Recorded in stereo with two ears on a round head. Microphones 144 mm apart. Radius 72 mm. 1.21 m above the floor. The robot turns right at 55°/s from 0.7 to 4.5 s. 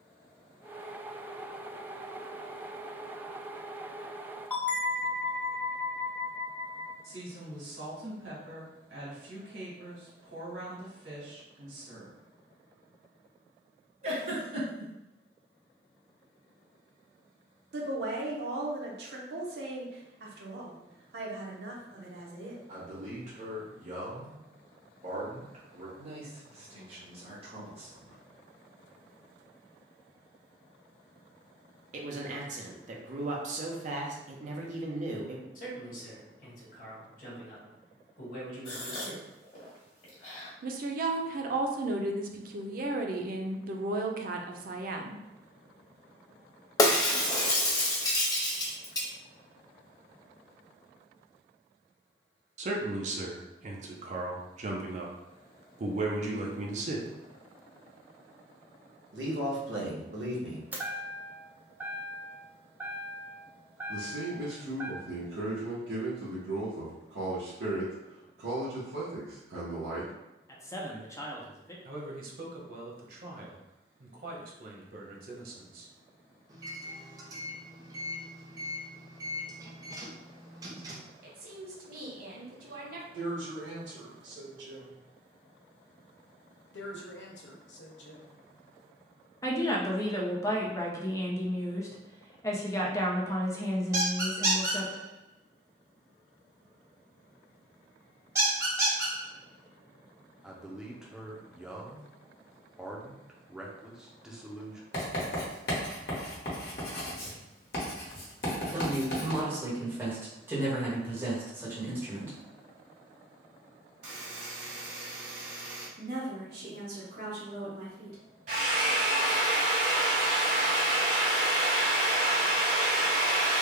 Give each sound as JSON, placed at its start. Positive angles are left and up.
{"t": 4.5, "sound": "a bell", "side_deg": 10, "distance_m": 0.5}
{"t": 7.0, "sound": "a woman speaking", "side_deg": -80, "distance_m": 1.8}
{"t": 14.0, "sound": "a giggle", "side_deg": -45, "distance_m": 1.4}
{"t": 17.7, "sound": "a woman speaking", "side_deg": -70, "distance_m": 0.8}
{"t": 22.7, "sound": "a man speaking", "side_deg": -45, "distance_m": 1.7}
{"t": 25.9, "sound": "a man speaking", "side_deg": -35, "distance_m": 1.5}
{"t": 31.9, "sound": "a man speaking", "side_deg": -45, "distance_m": 0.7}
{"t": 35.5, "sound": "a man speaking", "side_deg": 50, "distance_m": 1.5}
{"t": 38.6, "sound": "a gasp", "side_deg": 40, "distance_m": 1.5}
{"t": 40.6, "sound": "a woman speaking", "side_deg": -60, "distance_m": 0.5}
{"t": 46.8, "sound": "breaking glass", "side_deg": 25, "distance_m": 0.8}
{"t": 52.6, "sound": "a man speaking", "side_deg": -45, "distance_m": 0.6}
{"t": 59.1, "sound": "a man speaking", "side_deg": -75, "distance_m": 1.2}
{"t": 60.7, "sound": "a chime", "side_deg": -10, "distance_m": 0.6}
{"t": 63.9, "sound": "a man speaking", "side_deg": -70, "distance_m": 1.0}
{"t": 70.5, "sound": "a man speaking", "side_deg": 20, "distance_m": 0.6}
{"t": 71.8, "sound": "a man speaking", "side_deg": -60, "distance_m": 0.8}
{"t": 76.5, "sound": "a microwave", "side_deg": -20, "distance_m": 0.6}
{"t": 81.2, "sound": "a woman speaking", "side_deg": -65, "distance_m": 1.1}
{"t": 83.1, "sound": "a woman speaking", "side_deg": -80, "distance_m": 1.4}
{"t": 86.7, "sound": "a woman speaking", "side_deg": 75, "distance_m": 0.8}
{"t": 89.4, "sound": "a woman speaking", "side_deg": 20, "distance_m": 0.6}
{"t": 93.9, "sound": "a squeak", "side_deg": -20, "distance_m": 1.5}
{"t": 100.4, "sound": "a man speaking", "side_deg": -5, "distance_m": 0.6}
{"t": 104.9, "sound": "writing", "side_deg": 65, "distance_m": 1.3}
{"t": 108.7, "sound": "a man speaking", "side_deg": -10, "distance_m": 1.2}
{"t": 114.0, "sound": "a buzzer", "side_deg": -90, "distance_m": 1.4}
{"t": 116.0, "sound": "a woman speaking", "side_deg": -60, "distance_m": 1.5}
{"t": 118.5, "sound": "a drill", "side_deg": -45, "distance_m": 2.0}